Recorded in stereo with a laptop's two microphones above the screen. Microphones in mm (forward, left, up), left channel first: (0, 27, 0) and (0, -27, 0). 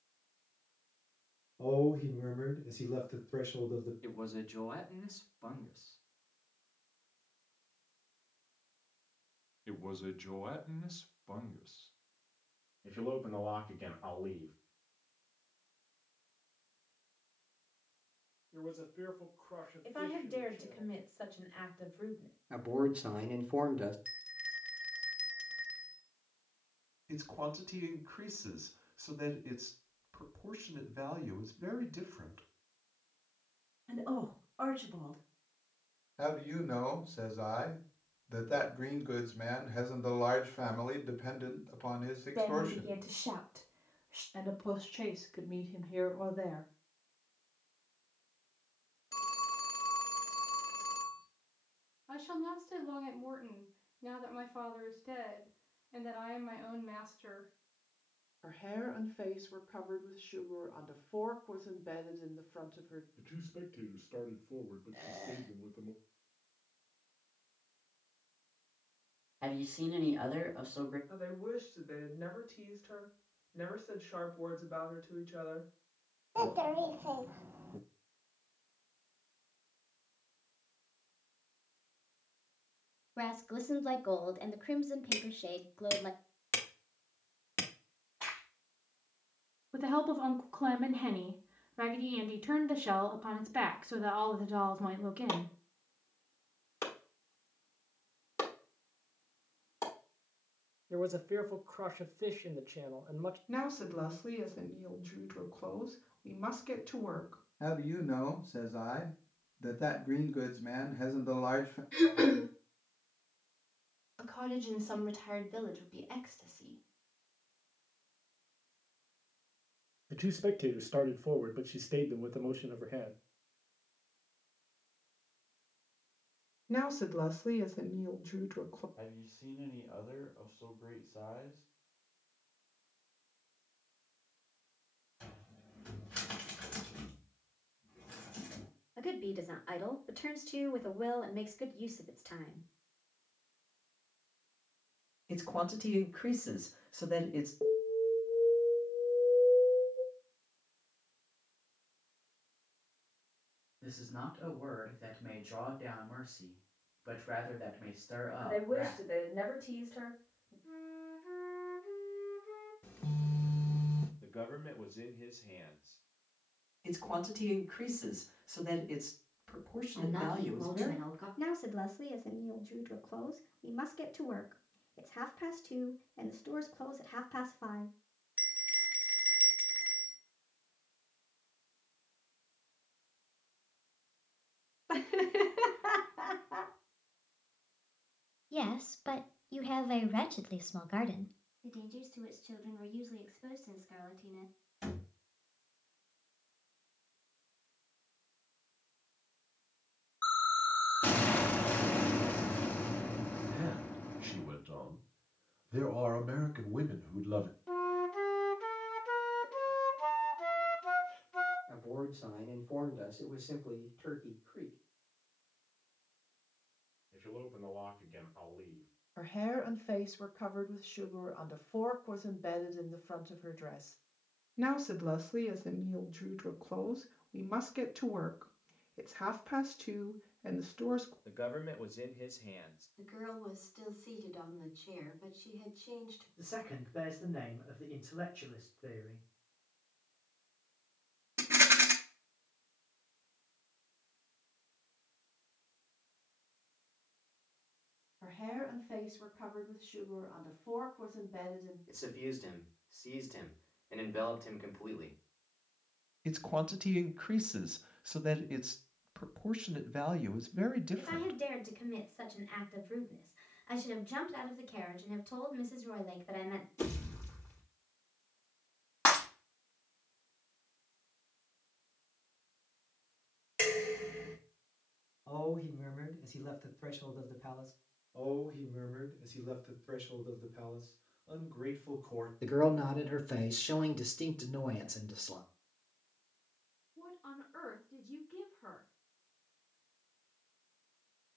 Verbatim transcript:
Oh, he murmured as he left the threshold of the. It was a gelatinous fungus. It was a gelatinous fungus. If you'll open the lock again, I'll leave. There was a fearful crush of. If I had dared to commit such an act of rudeness. A board sign informed us. Its quantity increases so that its proportionate value is very different. And oh, Archibald. How do you know, says I, that that green goods man hasn't a large family dependent upon his extortion? Then he began to shout, and a post-chaise could meet him here or there. I shall not stay long at Morton, now that my father is dead, and that I am my own master. Her hair and face were covered with sugar, and a fork was embedded in the front of her. The two spectators started forward, but she stayed them with them. Have you seen any other of so great? Oh, they wished that they had never teased her, never said sharp words about her to each other. The dirty thing. Brass glistened like gold, and the crimson paper shade glowed like. With the help of Uncle Clem and Henny, Raggedy Andy turned the shell upon its back so that all of the dolls might look in. There was a fearful crush of fish in the channel, and much. Now, said Leslie as the meal drew to a close, we must get to work. How do you know, says I, that that green goods man hasn't a large family? A cottage in some retired village would be ecstasy. The two spectators started forward, but she stayed them with a motion of her hand. Now, said Leslie as the meal drew to a close. Have you seen any other of so great size? A good bee does not idle, but turns to with a will and makes good use of its time. Its quantity increases so that its. This is not a word that may draw down mercy, but rather that may stir up. They wished that they had never teased her. The government was in his hands. Its quantity increases so that its proportionate Enough, value is very. Now, said Leslie as the meal drew to a close, we must get to work. It's half past two, and the stores close at half past five. Yes, but you have a wretchedly small garden. The dangers to which children are usually exposed in Scarlatina. And, she went on, there are American women who'd love it. A board sign informed us it was simply Turkey Creek. If you'll open the lock again, I'll leave. Her hair and face were covered with sugar, and a fork was embedded in the front of her dress. Now, said Leslie as the meal drew to a close, we must get to work. It's half past two, and the stores. The government was in his hands. The girl was still seated on the chair, but she had changed. The second bears the name of the intellectualist theory. Her hair and face were covered with sugar, and a fork was embedded in. It suffused him, seized him, and enveloped him completely. Its quantity increases so that its proportionate value is very different. If I had dared to commit such an act of rudeness, I should have jumped out of the carriage and have told Missus Roylake that I meant. Oh, he murmured as he left the threshold of the palace. Oh, he murmured as he left the threshold of the palace. Ungrateful court. The girl nodded her face, showing distinct annoyance and dislike. What on earth did you give her?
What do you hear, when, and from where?
1.6 s a man speaking: 85° left, 1.5 m
4.0 s a man speaking: 60° left (ahead or behind), 1.4 m
9.7 s a man speaking: 10° left (ahead or behind), 0.6 m
12.8 s a man speaking: 5° left (ahead or behind), 4 m
18.5 s a man speaking: centre (ahead or behind), 2 m
19.8 s a woman speaking: 25° left (ahead or behind), 2.5 m
22.5 s a man speaking: 25° right (ahead or behind), 0.7 m
24.1 s a bell: 15° right (ahead or behind), 0.6 m
27.1 s a man speaking: 60° right (ahead or behind), 1.2 m
33.9 s a woman speaking: 20° right (ahead or behind), 1.3 m
36.2 s a man speaking: 35° left (ahead or behind), 1.9 m
42.4 s a woman speaking: 40° right (ahead or behind), 0.9 m
44.3 s a woman speaking: 5° left (ahead or behind), 0.8 m
49.1 s a phone ringing: 85° left, 0.7 m
52.1 s a woman speaking: centre (ahead or behind), 1.5 m
58.4 s a woman speaking: 25° left (ahead or behind), 0.8 m
63.2 s a man speaking: 45° left (ahead or behind), 1.3 m
64.9 s a squeak: 45° right (ahead or behind), 1.3 m
69.4 s a man speaking: 20° right (ahead or behind), 1.6 m
71.1 s a woman speaking: 35° left (ahead or behind), 3 m
76.3 s a child speaking: 45° right (ahead or behind), 0.6 m
83.2 s a woman speaking: 35° left (ahead or behind), 0.8 m
85.1 s hammering: 50° left (ahead or behind), 0.7 m
88.2 s a crack: 30° left (ahead or behind), 3.5 m
89.7 s a woman speaking: 30° right (ahead or behind), 0.7 m
95.3 s chopping: 60° left (ahead or behind), 1.5 m
100.9 s a man speaking: 75° right (ahead or behind), 0.6 m
103.5 s a woman speaking: 25° left (ahead or behind), 2.0 m
107.6 s a man speaking: 50° left (ahead or behind), 1.2 m
111.9 s throat clearing: 25° left (ahead or behind), 4 m
114.2 s a woman speaking: 15° left (ahead or behind), 2 m
120.1 s a man speaking: 65° right (ahead or behind), 0.7 m
126.7 s a woman speaking: 65° left (ahead or behind), 1.0 m
129.0 s a man speaking: 70° left (ahead or behind), 1.7 m
135.2 s a cupboard door: 20° left (ahead or behind), 3 m
139.0 s a woman speaking: 45° left (ahead or behind), 2 m
145.3 s a man speaking: 25° left (ahead or behind), 1.0 m
147.6 s an alarm: 5° left (ahead or behind), 1.2 m
153.8 s a man speaking: 10° right (ahead or behind), 2 m
158.4 s a woman speaking: 30° left (ahead or behind), 2 m
160.6 s a flute: 40° left (ahead or behind), 1.1 m
162.8 s a phone buzzing: 35° left (ahead or behind), 0.6 m
164.2 s a man speaking: 45° left (ahead or behind), 1.1 m
166.8 s a man speaking: centre (ahead or behind), 3 m
169.9 s a woman speaking: 10° right (ahead or behind), 1.4 m
171.4 s a woman speaking: 75° left (ahead or behind), 0.8 m
178.4 s a bell: 30° right (ahead or behind), 0.7 m
184.9 s laughter: 20° left (ahead or behind), 0.6 m
188.5 s a woman speaking: 25° left (ahead or behind), 0.6 m
191.6 s a woman speaking: 5° left (ahead or behind), 4 m
194.8 s a thud: centre (ahead or behind), 3 m
200.2 s an explosion: 35° left (ahead or behind), 0.6 m
203.5 s a man speaking: 30° right (ahead or behind), 1.4 m
207.7 s a flute: 15° left (ahead or behind), 0.5 m
211.7 s a man speaking: 35° left (ahead or behind), 3 m
217.1 s a man speaking: 15° left (ahead or behind), 3.5 m
219.2 s a woman speaking: 55° left (ahead or behind), 0.9 m
224.6 s a woman speaking: 10° right (ahead or behind), 1.0 m
231.2 s a man speaking: 55° left (ahead or behind), 0.9 m
233.0 s a woman speaking: 45° left (ahead or behind), 3 m
236.4 s a man speaking: 30° left (ahead or behind), 2.5 m
241.4 s a rattle: 55° right (ahead or behind), 0.5 m
248.2 s a woman speaking: 40° left (ahead or behind), 4 m
251.9 s a man speaking: 45° left (ahead or behind), 2.5 m
256.2 s a man speaking: 20° right (ahead or behind), 0.6 m
261.0 s a woman speaking: 30° left (ahead or behind), 3 m
266.8 s a pop: 50° left (ahead or behind), 1.9 m
269.1 s breaking glass: 40° left (ahead or behind), 2 m
273.6 s dishes clattering: 30° left (ahead or behind), 1.5 m
275.3 s a man speaking: 70° left (ahead or behind), 1.9 m
278.1 s a man speaking: 10° right (ahead or behind), 2 m
282.4 s a man speaking: 25° left (ahead or behind), 0.8 m
287.0 s a woman speaking: 30° left (ahead or behind), 1.6 m